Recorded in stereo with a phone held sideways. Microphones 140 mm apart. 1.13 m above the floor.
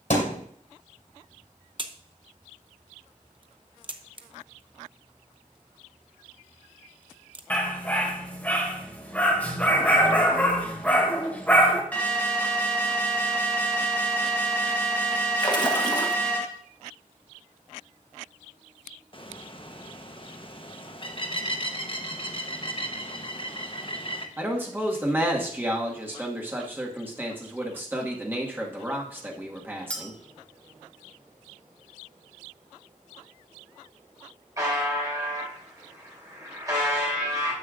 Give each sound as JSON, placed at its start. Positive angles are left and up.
{"t": 0.1, "sound": "a thud", "side_deg": 55, "distance_m": 2.0}
{"t": 1.8, "sound": "a crack", "side_deg": -35, "distance_m": 0.7}
{"t": 7.5, "sound": "a dog barking", "side_deg": 10, "distance_m": 1.5}
{"t": 11.9, "sound": "an alarm", "side_deg": 10, "distance_m": 3.0}
{"t": 15.4, "sound": "a splash", "side_deg": 30, "distance_m": 1.1}
{"t": 19.1, "sound": "a bird", "side_deg": 40, "distance_m": 0.7}
{"t": 24.4, "sound": "a man speaking", "side_deg": -15, "distance_m": 1.6}
{"t": 29.9, "sound": "a clink", "side_deg": 10, "distance_m": 1.1}
{"t": 34.6, "sound": "a buzzer", "side_deg": -25, "distance_m": 3.0}